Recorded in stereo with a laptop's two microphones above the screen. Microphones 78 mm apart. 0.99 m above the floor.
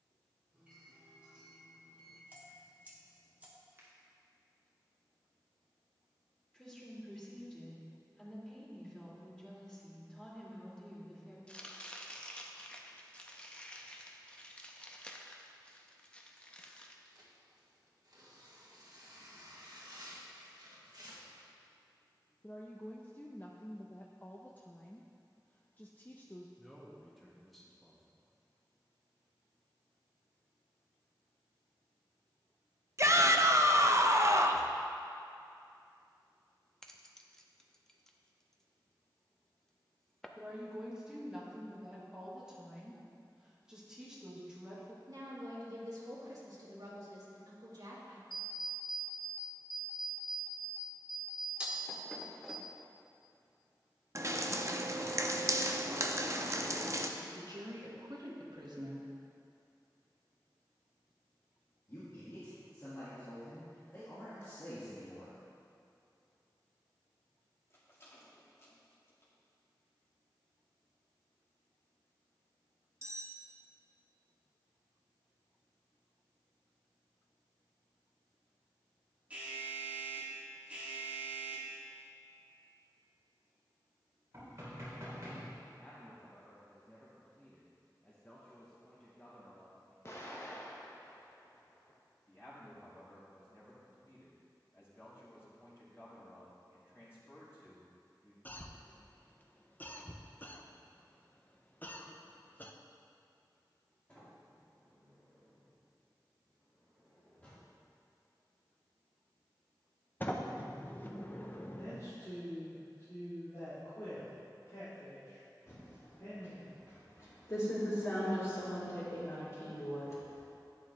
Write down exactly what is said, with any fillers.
Tristram perceived it, and the pain he felt from jealousy taught him how dear the fair But are you going to do nothing but that all the time? Just teach those... No, returned Missus Blossom. Get off! But are you going to do nothing but that all the time? Just teach those dreadful... Now I'm going to give this whole Christmas to the Ruggleses and Uncle Jack and... The jury acquitted the prisoner. You idiot, somebody told him. They aren't our slaves anymore. Avenue, however, was never completed, as Belcher was appointed governor of... The avenue, however, was never completed, as Belcher was appointed governor of and transferred to... New Next to to that quip, catfish, and me. This is the sound of someone typing on a keyboard.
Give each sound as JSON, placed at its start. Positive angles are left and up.
{"t": 0.5, "sound": "a microwave", "side_deg": -15, "distance_m": 3.5}
{"t": 2.3, "sound": "dripping", "side_deg": -20, "distance_m": 1.1}
{"t": 3.8, "sound": "a finger snap", "side_deg": -30, "distance_m": 1.7}
{"t": 6.5, "sound": "a woman speaking", "side_deg": 10, "distance_m": 3.0}
{"t": 11.5, "sound": "chopping", "side_deg": 15, "distance_m": 0.6}
{"t": 17.1, "sound": "tearing paper", "side_deg": -55, "distance_m": 1.5}
{"t": 22.4, "sound": "a woman speaking", "side_deg": 25, "distance_m": 0.6}
{"t": 26.6, "sound": "a man speaking", "side_deg": 0, "distance_m": 1.6}
{"t": 33.0, "sound": "a shout", "side_deg": -40, "distance_m": 0.6}
{"t": 36.8, "sound": "keys jangling", "side_deg": 10, "distance_m": 0.8}
{"t": 40.4, "sound": "a woman speaking", "side_deg": -10, "distance_m": 1.5}
{"t": 45.1, "sound": "a woman speaking", "side_deg": -55, "distance_m": 2.0}
{"t": 48.3, "sound": "an alarm clock", "side_deg": 5, "distance_m": 1.5}
{"t": 51.6, "sound": "breaking glass", "side_deg": -15, "distance_m": 1.4}
{"t": 54.1, "sound": "dripping", "side_deg": -40, "distance_m": 0.5}
{"t": 57.2, "sound": "a woman speaking", "side_deg": -65, "distance_m": 1.4}
{"t": 61.9, "sound": "a man speaking", "side_deg": 40, "distance_m": 1.7}
{"t": 67.7, "sound": "a rattle", "side_deg": 35, "distance_m": 2.0}
{"t": 73.0, "sound": "cutlery clinking", "side_deg": -35, "distance_m": 0.5}
{"t": 79.3, "sound": "an alarm", "side_deg": -20, "distance_m": 1.3}
{"t": 84.3, "sound": "knocking", "side_deg": -40, "distance_m": 2.5}
{"t": 85.7, "sound": "a man speaking", "side_deg": 20, "distance_m": 1.0}
{"t": 90.0, "sound": "an explosion", "side_deg": 35, "distance_m": 1.3}
{"t": 92.3, "sound": "a man speaking", "side_deg": 35, "distance_m": 3.0}
{"t": 98.5, "sound": "a cough", "side_deg": 25, "distance_m": 0.6}
{"t": 104.1, "sound": "a sliding door", "side_deg": 20, "distance_m": 2.0}
{"t": 110.2, "sound": "a sliding door", "side_deg": 25, "distance_m": 0.6}
{"t": 111.7, "sound": "a man speaking", "side_deg": 50, "distance_m": 3.0}
{"t": 115.7, "sound": "typing on a keyboard", "side_deg": 40, "distance_m": 3.5}